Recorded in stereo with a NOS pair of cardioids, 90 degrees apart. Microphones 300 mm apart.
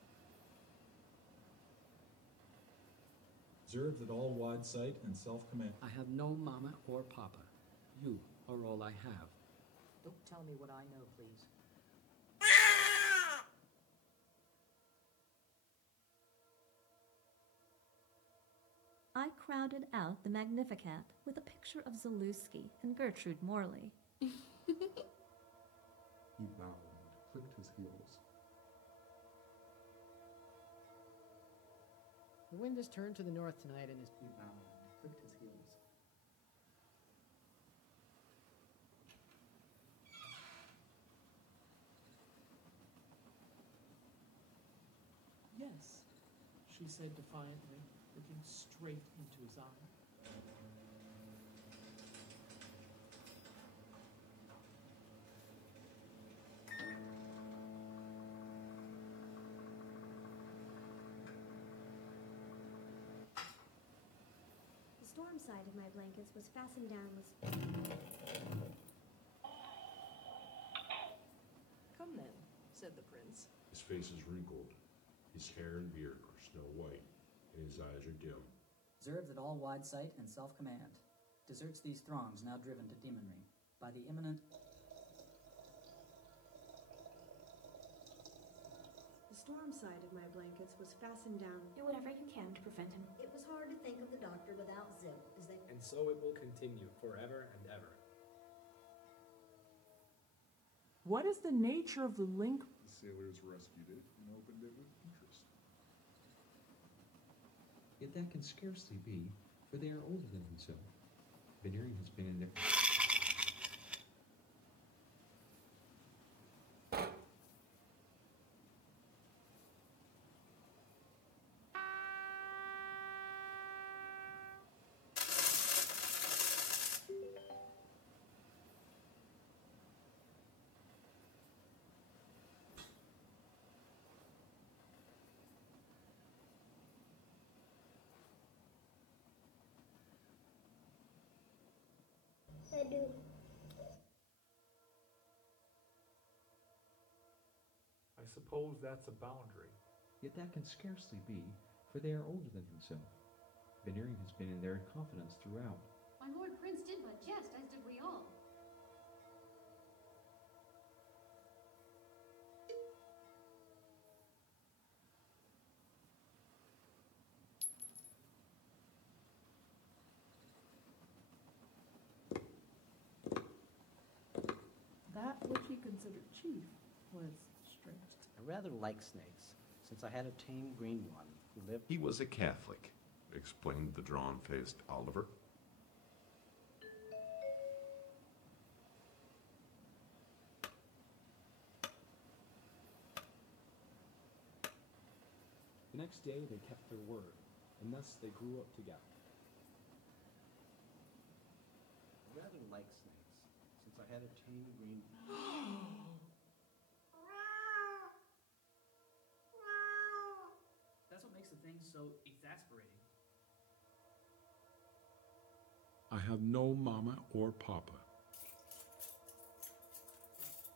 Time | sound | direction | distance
3.7 | a man speaking | 25° right | 1.8 m
5.8 | a man speaking | 60° right | 0.7 m
10.0 | a woman speaking | 10° right | 1.6 m
12.4 | a baby crying | 40° left | 0.9 m
19.1 | a woman speaking | 40° right | 0.5 m
24.2 | a giggle | 60° left | 0.7 m
26.4 | a man speaking | 60° right | 1.3 m
32.5 | a man speaking | 50° left | 0.6 m
34.2 | a man speaking | 55° left | 2.5 m
38.9 | a squeak | 60° right | 1.6 m
45.5 | a woman speaking | 20° right | 1.6 m
50.2 | a squeak | 70° right | 2.0 m
56.7 | a microwave | 40° left | 1.0 m
63.4 | dishes clattering | 50° left | 1.6 m
65.0 | a woman speaking | 55° left | 1.4 m
67.4 | dripping | 25° left | 2 m
69.4 | a baby crying | 70° right | 3.5 m
71.9 | a woman speaking | straight ahead | 1.7 m
73.7 | a man speaking | 55° left | 3 m
79.0 | a man speaking | 10° right | 1.7 m
84.5 | boiling | 65° right | 3 m
89.3 | a woman speaking | 50° right | 1.9 m
91.8 | a woman speaking | 70° right | 1.8 m
93.2 | a woman speaking | 55° left | 3 m
95.7 | a man speaking | 50° left | 2.0 m
101.0 | a woman speaking | 10° right | 0.8 m
102.8 | a man speaking | 40° left | 1.5 m
108.0 | a man speaking | 30° left | 2 m
112.6 | a whoosh | 5° right | 0.8 m
116.9 | knocking | 35° right | 0.7 m
121.7 | a trumpet | 65° right | 0.7 m
125.2 | frying | 60° left | 3 m
127.1 | a ringtone | 30° left | 0.9 m
132.7 | a whoosh | 65° right | 3.5 m
142.5 | a child speaking | 45° left | 2.5 m
148.2 | a man speaking | 5° right | 1.7 m
150.2 | a man speaking | 5° left | 1.0 m
156.2 | a woman speaking | 70° right | 3.5 m
162.7 | a cowbell | 40° right | 2 m
167.6 | a clink | 20° left | 0.7 m
172.3 | tapping | 60° left | 1.1 m
175.1 | a woman speaking | 5° right | 1.6 m
178.4 | a man speaking | straight ahead | 1.1 m
181.9 | a man speaking | 65° left | 0.8 m
186.8 | a doorbell | 50° left | 3 m
190.6 | a clunk | 50° left | 0.8 m
195.9 | a man speaking | 20° left | 0.5 m
202.2 | a man speaking | 65° right | 1.6 m
205.1 | a gasp | 55° left | 1.2 m
207.1 | a cat meowing | 70° right | 4 m
211.1 | a man speaking | 45° left | 2.5 m
216.1 | a man speaking | 50° right | 0.5 m
218.3 | keys jangling | 45° left | 2.5 m